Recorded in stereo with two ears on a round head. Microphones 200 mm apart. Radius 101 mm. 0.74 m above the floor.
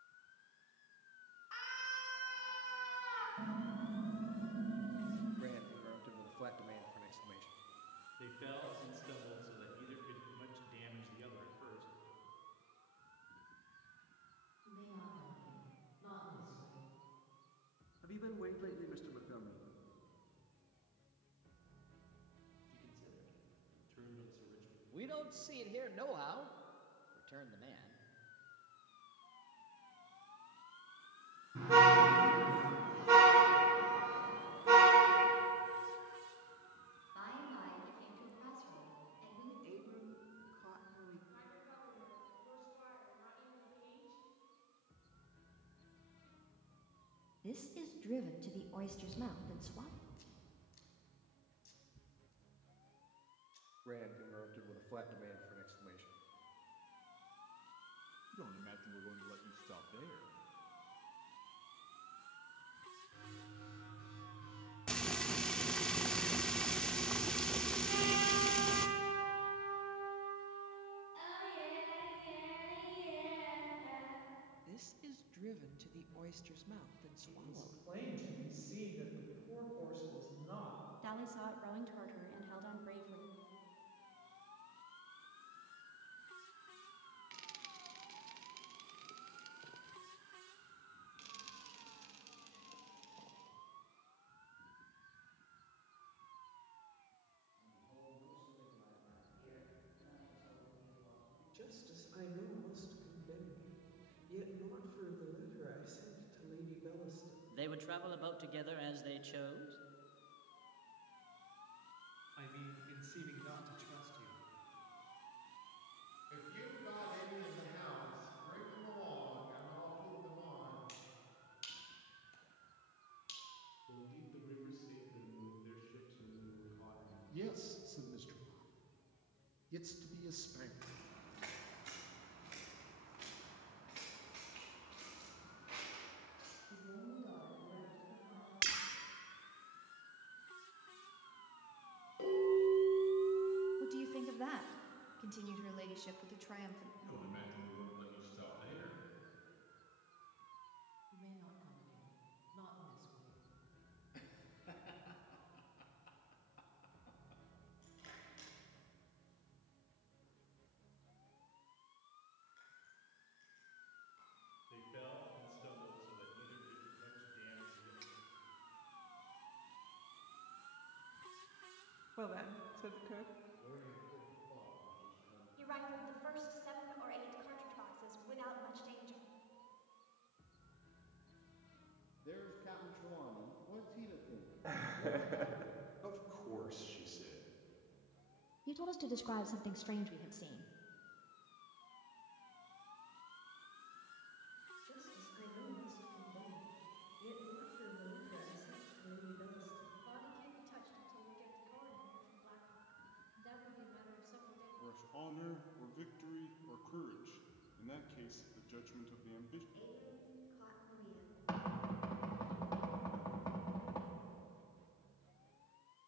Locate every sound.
1.5 s a scream: 80° left, 4 m
3.4 s typing on a keyboard: 35° right (ahead or behind), 3 m
5.4 s a man speaking: 55° right (ahead or behind), 0.7 m
8.2 s a man speaking: 45° right (ahead or behind), 1.7 m
14.7 s a woman speaking: 70° left (ahead or behind), 3 m
18.0 s a man speaking: 60° left (ahead or behind), 1.1 m
22.7 s a man speaking: 60° right (ahead or behind), 1.8 m
24.9 s a man speaking: 20° right (ahead or behind), 0.8 m
31.6 s a car horn: 15° right (ahead or behind), 4.5 m
37.1 s a woman speaking: 50° left (ahead or behind), 3.5 m
39.6 s a woman speaking: 70° right (ahead or behind), 1.2 m
41.3 s a woman speaking: 45° left (ahead or behind), 4 m
47.4 s a woman speaking: 5° left (ahead or behind), 0.8 m
48.9 s chewing: 40° left (ahead or behind), 1.6 m
53.9 s a man speaking: 10° right (ahead or behind), 0.9 m
58.3 s a man speaking: 15° right (ahead or behind), 0.5 m
63.1 s an alarm: 40° left (ahead or behind), 5 m
64.9 s frying: 5° left (ahead or behind), 0.6 m
67.9 s a trumpet: 50° right (ahead or behind), 1.9 m
71.1 s singing: 25° left (ahead or behind), 4.5 m
74.7 s a woman speaking: 40° right (ahead or behind), 0.6 m
77.3 s a woman speaking: 10° right (ahead or behind), 3.5 m
81.0 s a woman speaking: 60° right (ahead or behind), 1.2 m
87.3 s frying: 40° right (ahead or behind), 0.6 m
91.2 s frying: 30° right (ahead or behind), 1.0 m
97.6 s a man speaking: 15° left (ahead or behind), 6 m
101.5 s a woman speaking: 25° right (ahead or behind), 2.5 m
107.5 s a man speaking: 60° right (ahead or behind), 0.8 m
112.4 s a man speaking: 45° right (ahead or behind), 2.0 m
116.3 s a woman speaking: 40° left (ahead or behind), 3.5 m
120.9 s a finger snap: 45° left (ahead or behind), 1.9 m
123.9 s a man speaking: 65° left (ahead or behind), 2 m
127.3 s a man speaking: 55° right (ahead or behind), 0.9 m
130.8 s footsteps: 45° right (ahead or behind), 3.5 m; by 136.6 s 20° right (ahead or behind), 5.5 m
136.7 s a woman speaking: 30° right (ahead or behind), 4 m
138.6 s breaking glass: 45° right (ahead or behind), 3 m
142.2 s a bell: 70° left (ahead or behind), 3.5 m
143.8 s a woman speaking: centre (ahead or behind), 1.1 m
147.0 s a man speaking: 60° left (ahead or behind), 4.5 m
151.1 s a woman speaking: 60° right (ahead or behind), 2.5 m
154.1 s laughter: 40° left (ahead or behind), 1.4 m
157.8 s crushing: 35° left (ahead or behind), 5 m
164.7 s a man speaking: 45° left (ahead or behind), 2.5 m
168.0 s cutlery clinking: 90° right, 1.2 m
172.2 s a woman speaking: 10° right (ahead or behind), 1.0 m
173.6 s a man speaking: 30° left (ahead or behind), 1.7 m
175.6 s a woman speaking: 75° right (ahead or behind), 2.5 m
182.2 s a man speaking: 40° left (ahead or behind), 0.9 m
184.6 s laughter: 15° right (ahead or behind), 1.0 m
186.0 s a man speaking: centre (ahead or behind), 2 m
188.7 s a woman speaking: 20° left (ahead or behind), 0.6 m
194.8 s a woman speaking: 50° left (ahead or behind), 2.5 m
200.0 s a woman speaking: 50° right (ahead or behind), 3 m
204.8 s a man speaking: 30° left (ahead or behind), 0.9 m
209.7 s a woman speaking: 70° left (ahead or behind), 3 m
211.5 s knocking: 15° left (ahead or behind), 1.1 m